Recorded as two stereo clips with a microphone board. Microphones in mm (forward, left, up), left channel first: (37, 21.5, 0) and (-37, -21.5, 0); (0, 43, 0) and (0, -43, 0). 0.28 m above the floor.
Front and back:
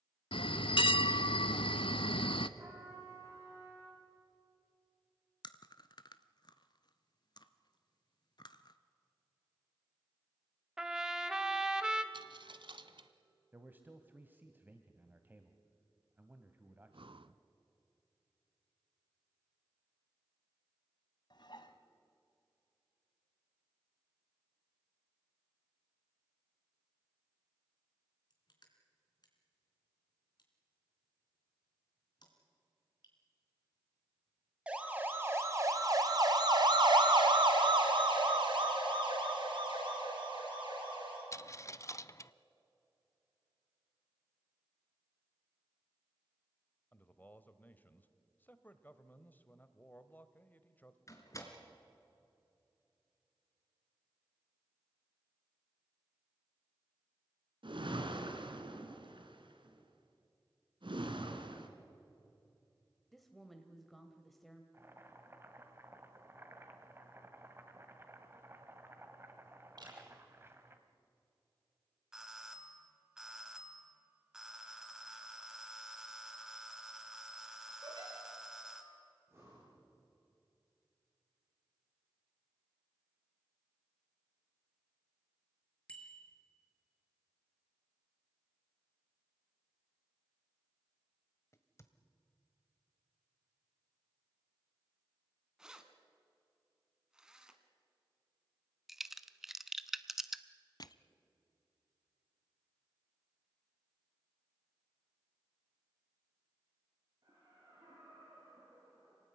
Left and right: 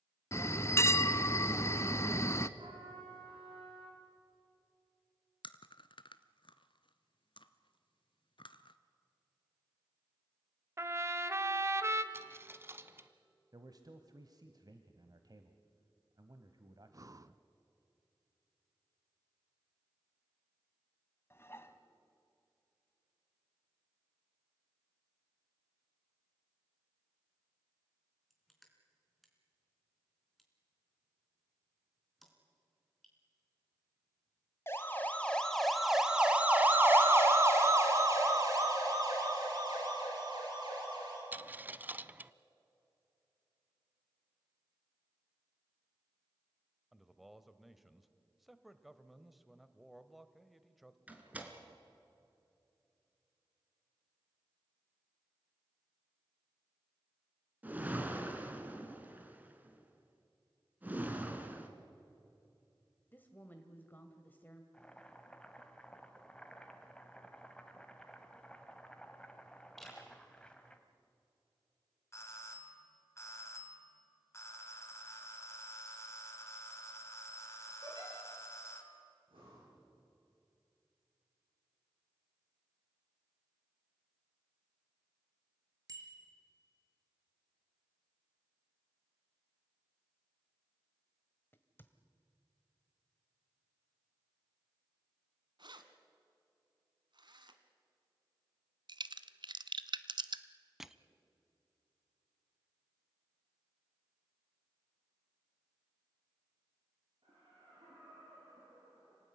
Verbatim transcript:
There were still three seats vacant at our table. I wondered who would occupy them. Under the laws of nations, separate governments, when at war, blockade each other. This woman who's gone through the ceremony.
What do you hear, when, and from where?
0.3 s a bell: 30° left, 0.7 m
2.6 s a trumpet: 90° right, 4 m
5.4 s chewing: 65° left, 0.9 m
10.8 s a trumpet: 75° right, 1.2 m
12.1 s a dropped coin: 150° right, 1.2 m
13.5 s a man speaking: 90° right, 1.3 m
16.9 s breathing: 140° right, 0.8 m
21.3 s dishes clattering: 35° left, 1.5 m
28.3 s crushing: straight ahead, 3.5 m
34.7 s a siren: 140° left, 2 m; by 41.2 s 125° right, 6.5 m
41.3 s a dropped coin: 20° right, 0.5 m
46.9 s a man speaking: 5° right, 1.0 m
51.1 s a door slam: 20° right, 2.5 m
57.6 s a whoosh: 160° right, 2 m
63.1 s a woman speaking: 120° left, 1.6 m
64.7 s boiling: 165° left, 1.7 m
69.8 s a camera shutter: straight behind, 7.5 m
72.1 s a doorbell: 130° left, 3 m
77.8 s a giggle: 125° right, 7 m
79.3 s breathing: 90° right, 9.5 m
85.9 s a bicycle bell: 45° right, 3.5 m
91.5 s a crack: 45° left, 1.5 m
95.6 s keys jangling: 65° right, 1.7 m
98.9 s a crack: 60° right, 0.8 m
100.8 s crushing: 5° right, 0.7 m
107.2 s laughter: 110° right, 6 m